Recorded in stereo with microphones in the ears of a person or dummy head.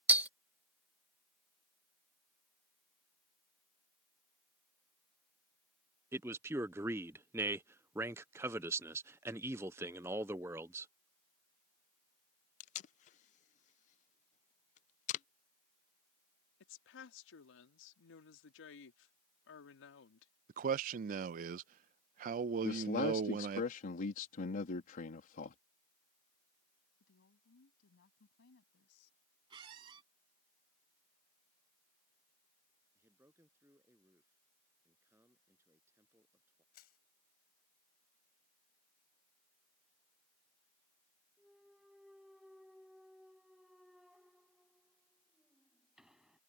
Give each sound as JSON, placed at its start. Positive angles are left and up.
{"t": 0.1, "sound": "breaking glass", "side_deg": -10}
{"t": 6.1, "sound": "a man speaking", "side_deg": -10}
{"t": 12.6, "sound": "tape being pulled", "side_deg": 45}
{"t": 16.6, "sound": "a woman speaking", "side_deg": 80}
{"t": 20.5, "sound": "a man speaking", "side_deg": -50}
{"t": 22.6, "sound": "a man speaking", "side_deg": 50}
{"t": 27.0, "sound": "a woman speaking", "side_deg": 75}
{"t": 29.5, "sound": "a squeak", "side_deg": -30}
{"t": 33.0, "sound": "a man speaking", "side_deg": -15}
{"t": 36.7, "sound": "crushing", "side_deg": 55}
{"t": 41.4, "sound": "a clunk", "side_deg": -5}